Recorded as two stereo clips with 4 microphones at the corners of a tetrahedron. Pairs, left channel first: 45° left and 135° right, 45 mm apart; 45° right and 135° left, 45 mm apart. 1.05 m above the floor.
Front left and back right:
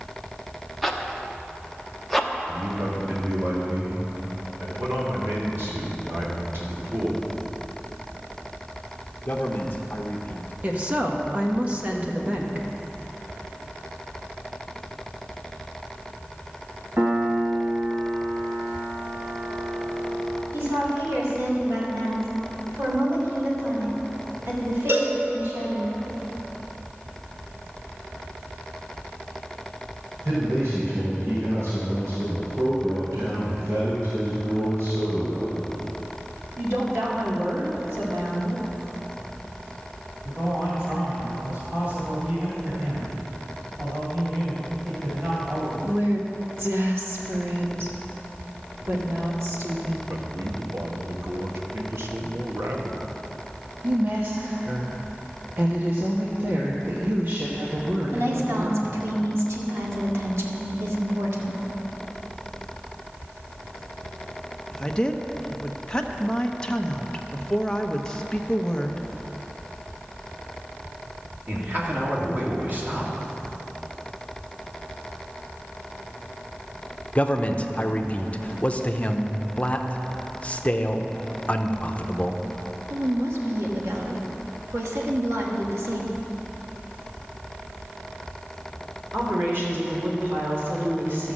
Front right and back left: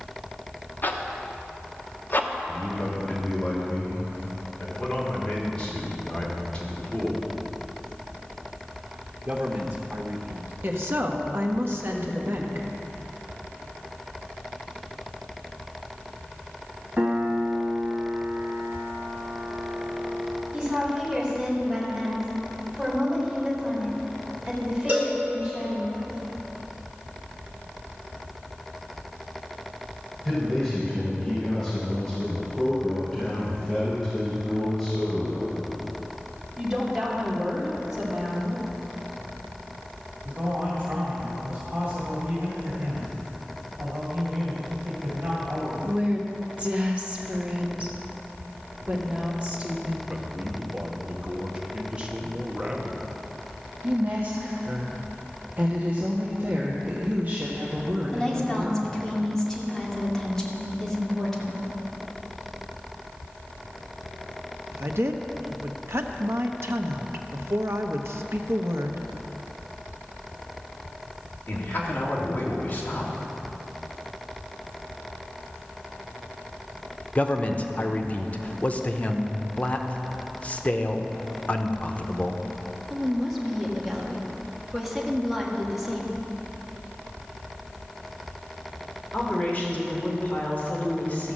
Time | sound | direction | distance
0.8 | a zipper | 45° right | 0.9 m
2.5 | a man speaking | 105° right | 1.8 m
4.6 | a man speaking | 110° right | 3 m
9.2 | a man speaking | 85° left | 1.0 m
10.6 | a woman speaking | 170° left | 1.4 m
17.0 | a piano | 170° right | 1.7 m
20.5 | a woman speaking | 150° right | 4 m
24.9 | a cowbell | 165° right | 4 m
30.2 | a man speaking | 125° right | 4.5 m
36.6 | a woman speaking | 145° right | 3 m
40.2 | a man speaking | 175° left | 2.5 m
45.8 | a woman speaking | 160° right | 1.9 m
50.1 | a man speaking | 160° right | 1.4 m
53.8 | a woman speaking | 175° right | 1.2 m
58.1 | a woman speaking | 125° right | 2 m
64.7 | a woman speaking | 115° left | 0.9 m
71.5 | a man speaking | 90° right | 2 m
77.2 | a man speaking | straight ahead | 0.8 m
82.9 | a woman speaking | 140° right | 1.8 m
89.1 | a woman speaking | 105° right | 2.5 m